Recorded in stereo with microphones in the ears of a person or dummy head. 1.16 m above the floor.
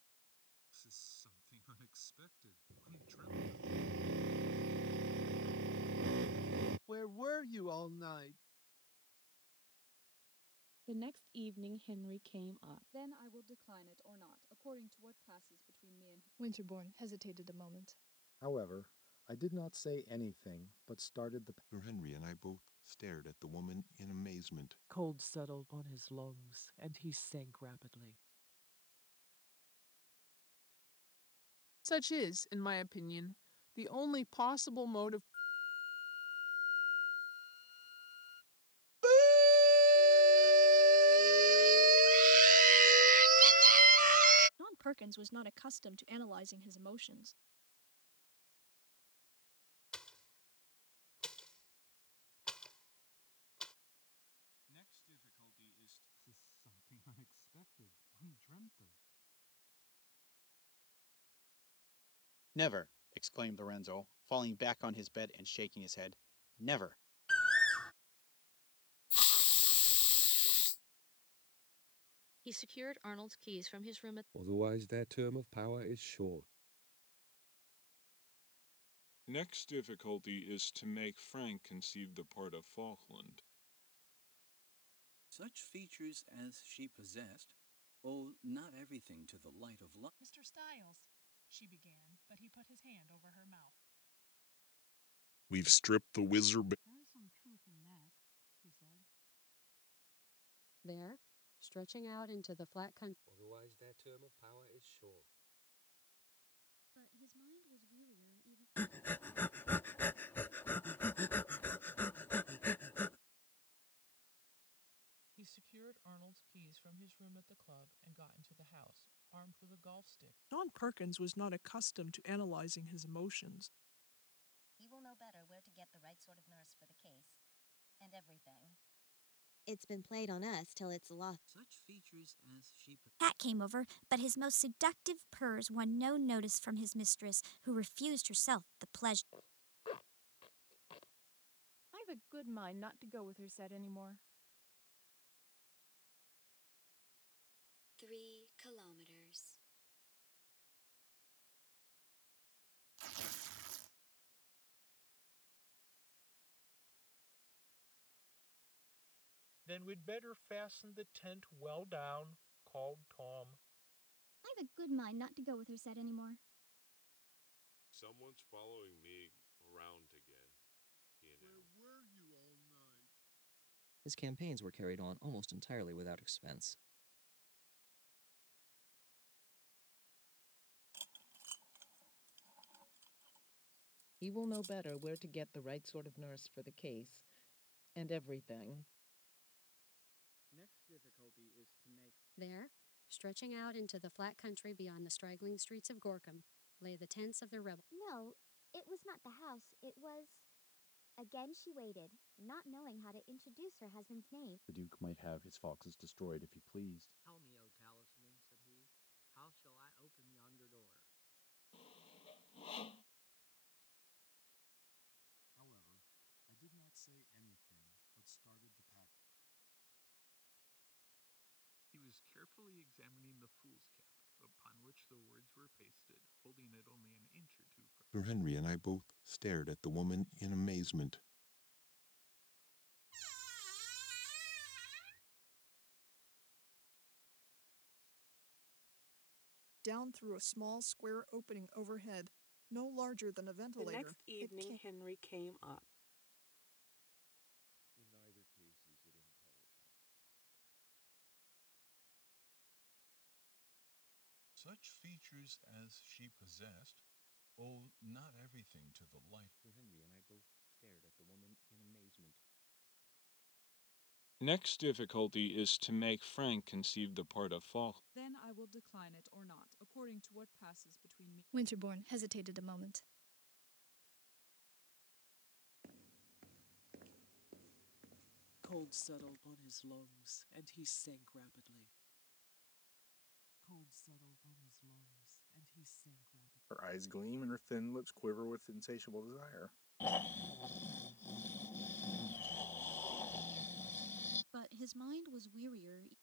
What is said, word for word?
This is something unexpected. I'm trembling. Where were you all night? The next evening Henry came up. Then I will decline it or not, according to what passes between me and him. Winterbourne hesitated a moment. However, I did not say anything, but started the... Sir Henry and I both stared at the woman in amazement. Cold settled on his lungs, and he sank rapidly. Such is, in my opinion, the only possible mode of... John Perkins was not accustomed to analyzing his emotions. Next difficulty is... This is something unexpected, undreamt of. Never, exclaimed Lorenzo, falling back on his bed and shaking his head. Never. He secured Arnold's keys from his room at... Otherwise their term of power is short. Next difficulty is to make Frank conceive the part of Falkland. Such features as she possessed owe not everything to the light of love. Mister Styles, she began, but he put his hand over her mouth. We've stripped the wizard... There is some truth in that, he said. There, stretching out into the flat country. Otherwise their term of power is short. But his mind was wearier even... He secured Arnold's keys from his room at the club and got into the house, armed with a golf stick. John Perkins was not accustomed to analyzing his emotions. He will know better where to get the right sort of nurse for the case, and everything. It's been played on us till it's lost. Such features as she... Pat came over, but his most seductive purrs won no notice from his mistress, who refused herself the pleasure. I've a good mind not to go with her set anymore. Three kilometers. Then we'd better fasten the tent well down, called Tom. I've a good mind not to go with her set anymore. Someone's following me around again, he announced. Where were you all night? His campaigns were carried on almost entirely without expense. He will know better where to get the right sort of nurse for the case, and everything. Next difficulty is to make... There, stretching out into the flat country beyond the straggling streets of Gorkum, lay the tents of the rebels. No, it was not the house, it was... Again she waited, not knowing how to introduce her husband's name. The Duke might have his foxes destroyed if he pleased. Tell me, O talisman, said he, how shall I open yonder door? However, I did not say anything, but started to pack. He was carefully examining the fool's cap, upon which the words were pasted, holding it only an inch or two from... Sir Henry and I both stared at the woman in amazement. Down through a small square opening overhead, no larger than a ventilator. The next evening, Henry came up. In neither case is it intelligent. Such features as she possessed owe not everything to the light. Sir Henry and I both stared at the woman in amazement. Next difficulty is to make Frank conceive the part of Falk. Then I will decline it or not, according to what passes between me. Winterbourne hesitated a moment. Cold settled on his lungs, and he sank rapidly. Cold settled on his lungs, and he sank rapidly. Her eyes gleam and her thin lips quiver with insatiable desire. But his mind was wearier.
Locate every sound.
0.7 s a man speaking: 90° right
2.7 s a drill: 70° right (ahead or behind)
6.9 s a man speaking: 20° left (ahead or behind)
10.9 s a woman speaking: 25° right (ahead or behind)
12.9 s a woman speaking: 25° right (ahead or behind)
16.4 s a woman speaking: 20° right (ahead or behind)
18.4 s a man speaking: 20° left (ahead or behind)
21.7 s a man speaking: 55° left (ahead or behind)
24.9 s a woman speaking: 10° right (ahead or behind)
31.9 s a woman speaking: 20° left (ahead or behind)
35.3 s a flute: 35° left (ahead or behind)
39.0 s a scream: 45° right (ahead or behind)
44.6 s a woman speaking: 60° right (ahead or behind)
49.9 s a pop: 5° left (ahead or behind)
54.7 s a man speaking: 75° left (ahead or behind)
56.2 s a man speaking: 35° left (ahead or behind)
62.5 s a man speaking: 25° left (ahead or behind)
67.3 s a bird: 5° left (ahead or behind)
69.1 s a hiss: 30° left (ahead or behind)
72.5 s a woman speaking: 5° right (ahead or behind)
74.3 s a man speaking: 45° right (ahead or behind)
79.3 s a man speaking: 35° left (ahead or behind)
85.3 s a man speaking: 50° right (ahead or behind)
90.2 s a woman speaking: 55° right (ahead or behind)
95.5 s a man speaking: 50° left (ahead or behind)
96.8 s a woman speaking: 10° right (ahead or behind)
100.8 s a woman speaking: 20° left (ahead or behind)
103.3 s a man speaking: 40° right (ahead or behind)
107.0 s a woman speaking: 80° right
108.8 s breathing: 10° left (ahead or behind)
115.4 s a woman speaking: 55° right (ahead or behind)
120.5 s a woman speaking: 75° left (ahead or behind)
124.8 s a woman speaking: centre (ahead or behind)
129.7 s a woman speaking: 35° left (ahead or behind)
131.5 s a man speaking: 75° right (ahead or behind)
133.2 s a woman speaking: 65° right (ahead or behind)
139.3 s a zipper: 30° left (ahead or behind)
141.9 s a woman speaking: 10° right (ahead or behind)
148.0 s a woman speaking: centre (ahead or behind)
153.0 s tearing paper: 65° right (ahead or behind)
159.7 s a man speaking: 10° right (ahead or behind)
164.4 s a woman speaking: 80° right
167.9 s a man speaking: 50° left (ahead or behind)
171.4 s a man speaking: 70° right (ahead or behind)
174.1 s a man speaking: 40° right (ahead or behind)
180.9 s cutlery clinking: 15° right (ahead or behind)
184.2 s a woman speaking: 5° left (ahead or behind)
190.5 s a man speaking: 5° right (ahead or behind)
192.4 s a woman speaking: 60° left (ahead or behind)
197.9 s a woman speaking: 15° left (ahead or behind)
204.7 s a man speaking: 30° left (ahead or behind)
207.2 s a man speaking: 10° left (ahead or behind)
211.7 s sawing: 30° left (ahead or behind)
215.6 s a man speaking: 80° left
221.9 s a man speaking: 5° right (ahead or behind)
228.1 s a man speaking: 30° left (ahead or behind)
233.1 s a squeak: 80° right
239.8 s a woman speaking: 55° right (ahead or behind)
243.8 s a woman speaking: 10° left (ahead or behind)
248.0 s a man speaking: 30° right (ahead or behind)
254.6 s a man speaking: 50° right (ahead or behind)
259.6 s a man speaking: 5° left (ahead or behind)
264.4 s a man speaking: 35° left (ahead or behind)
268.1 s a woman speaking: 70° left (ahead or behind)
271.5 s a woman speaking: 55° right (ahead or behind)
275.8 s footsteps: 50° right (ahead or behind); by 279.4 s 60° right (ahead or behind)
278.6 s a woman speaking: 70° left (ahead or behind)
283.6 s a woman speaking: 50° left (ahead or behind)
286.7 s a man speaking: 15° left (ahead or behind)
290.0 s snoring: 15° left (ahead or behind)
294.5 s a woman speaking: 85° right